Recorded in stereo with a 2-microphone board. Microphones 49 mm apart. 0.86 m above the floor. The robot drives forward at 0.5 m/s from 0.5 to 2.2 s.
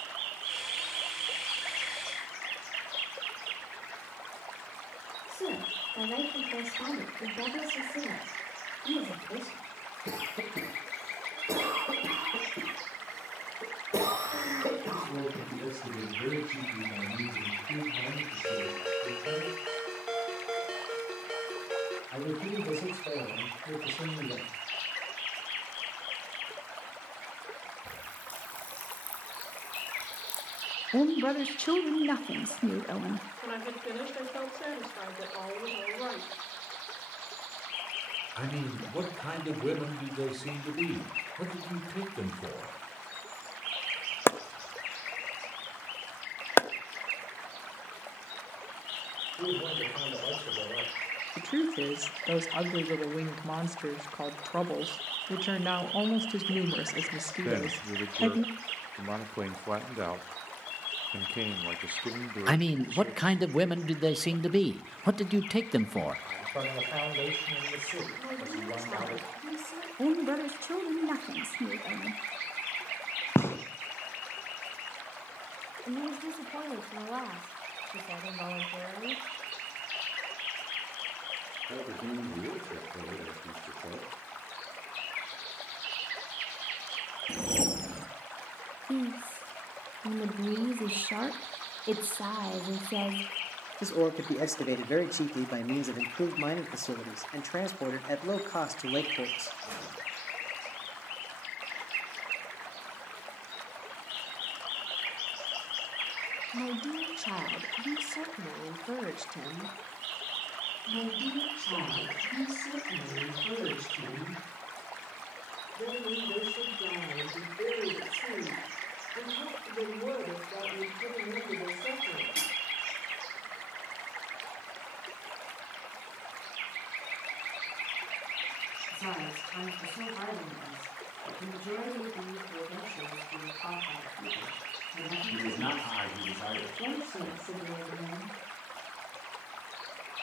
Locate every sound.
5.3 s a woman speaking: 55° left (ahead or behind), 3.5 m
10.1 s a cough: 80° right, 4.5 m
14.9 s a man speaking: 40° left (ahead or behind), 6 m
18.4 s a ringtone: 10° right (ahead or behind), 2 m
22.1 s a man speaking: 55° left (ahead or behind), 4.5 m
27.9 s a pop: 25° left (ahead or behind), 4 m
30.9 s a woman speaking: 25° left (ahead or behind), 0.9 m
33.4 s a woman speaking: 20° left (ahead or behind), 3 m
38.4 s a man speaking: centre (ahead or behind), 2.5 m
44.3 s chopping: 45° left (ahead or behind), 0.5 m
49.4 s a man speaking: 40° left (ahead or behind), 4.5 m
51.4 s a woman speaking: 5° right (ahead or behind), 1.2 m
57.5 s a man speaking: 25° right (ahead or behind), 0.7 m
62.5 s a man speaking: 5° right (ahead or behind), 0.6 m
66.2 s a man speaking: 35° right (ahead or behind), 4.5 m
68.2 s a woman speaking: 65° right (ahead or behind), 3.5 m
70.0 s a woman speaking: 45° right (ahead or behind), 1.3 m
73.3 s a gunshot: 50° left (ahead or behind), 1.3 m
75.9 s a woman speaking: 20° right (ahead or behind), 1.4 m
81.7 s a man speaking: 65° right (ahead or behind), 2 m
87.3 s a whoosh: 15° right (ahead or behind), 1.3 m
88.9 s a woman speaking: 30° right (ahead or behind), 1.2 m
93.8 s a man speaking: 70° left (ahead or behind), 1.0 m
99.6 s a whoosh: 40° right (ahead or behind), 5 m
106.5 s a woman speaking: 10° right (ahead or behind), 1.2 m
110.9 s a woman speaking: 25° left (ahead or behind), 10 m
115.8 s a woman speaking: 75° left (ahead or behind), 3 m
122.3 s a dropped coin: 20° left (ahead or behind), 8 m
128.9 s a woman speaking: 35° left (ahead or behind), 7 m
135.3 s a man speaking: 45° left (ahead or behind), 7 m
136.8 s a woman speaking: 50° left (ahead or behind), 3 m